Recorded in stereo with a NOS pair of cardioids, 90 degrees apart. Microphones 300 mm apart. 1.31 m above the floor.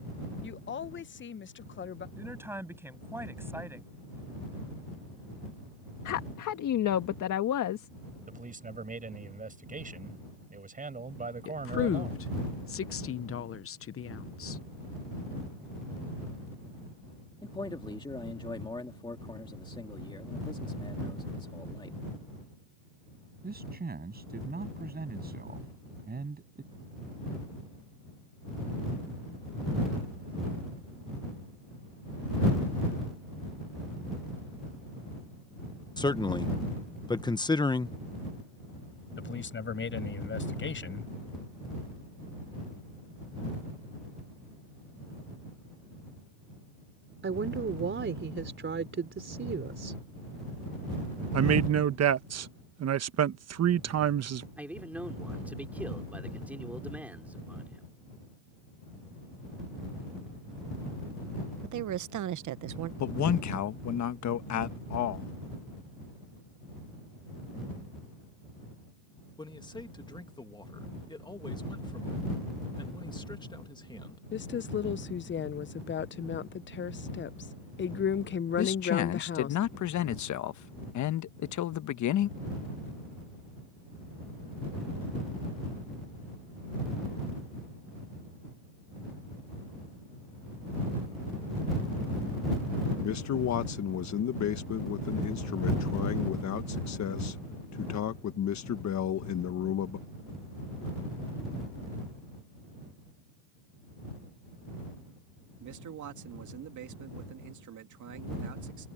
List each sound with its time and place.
0.4 s a woman speaking: 35° left
2.2 s a woman speaking: 5° right
6.0 s a woman speaking: 65° left
8.3 s a man speaking: 25° right
11.4 s a woman speaking: 45° left
17.4 s a man speaking: 15° left
23.4 s a man speaking: 30° right
36.0 s a man speaking: 15° left
39.2 s a man speaking: 35° left
47.2 s a woman speaking: 40° right
51.3 s a man speaking: 55° right
54.6 s a man speaking: 5° right
61.6 s a woman speaking: 70° right
63.0 s a man speaking: 60° left
69.4 s a man speaking: 15° left
74.3 s a woman speaking: 35° left
78.6 s a man speaking: 65° left
93.0 s a man speaking: 60° left
105.6 s a man speaking: 65° right